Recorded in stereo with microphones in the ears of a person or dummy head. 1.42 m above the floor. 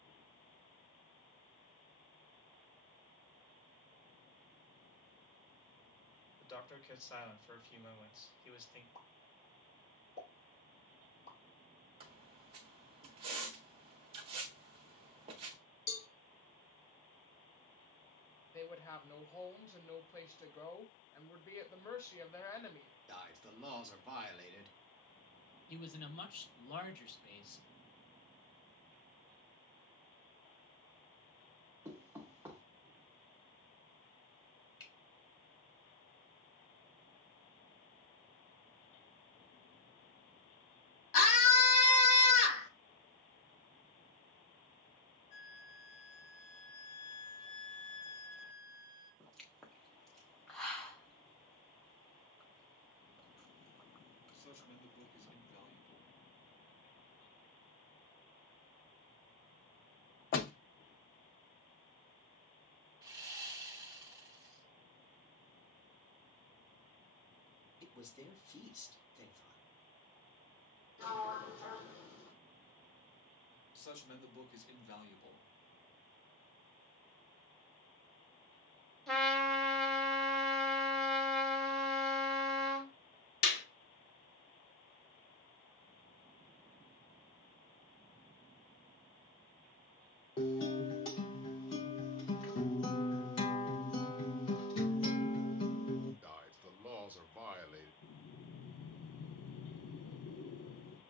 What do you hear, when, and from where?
6.4 s a man speaking: 25° left (ahead or behind), 1.6 m
8.9 s a pop: 45° left (ahead or behind), 1.9 m
12.0 s a squeak: 35° right (ahead or behind), 0.7 m
15.9 s a cowbell: 65° left (ahead or behind), 0.8 m
18.5 s a woman speaking: 20° left (ahead or behind), 0.6 m
23.1 s a man speaking: 5° right (ahead or behind), 0.9 m
25.7 s a man speaking: 50° left (ahead or behind), 1.2 m
31.9 s knocking: 15° right (ahead or behind), 0.7 m
34.8 s a finger snap: 20° left (ahead or behind), 1.7 m
41.1 s a scream: 40° left (ahead or behind), 2.0 m
45.3 s a flute: 35° left (ahead or behind), 3 m
49.2 s a pop: centre (ahead or behind), 0.6 m
54.3 s a man speaking: 55° left (ahead or behind), 3 m
60.3 s a door slam: 40° left (ahead or behind), 0.5 m
63.0 s sawing: 15° right (ahead or behind), 0.6 m
67.8 s a woman speaking: 20° left (ahead or behind), 3 m
71.0 s a sliding door: 60° left (ahead or behind), 3 m
73.8 s a man speaking: 60° left (ahead or behind), 1.8 m
79.1 s a trumpet: centre (ahead or behind), 1.0 m
83.4 s a clap: 65° left (ahead or behind), 1.1 m
90.4 s a guitar: 25° left (ahead or behind), 0.6 m
96.2 s a man speaking: 10° right (ahead or behind), 0.5 m
98.0 s breathing: 65° left (ahead or behind), 0.7 m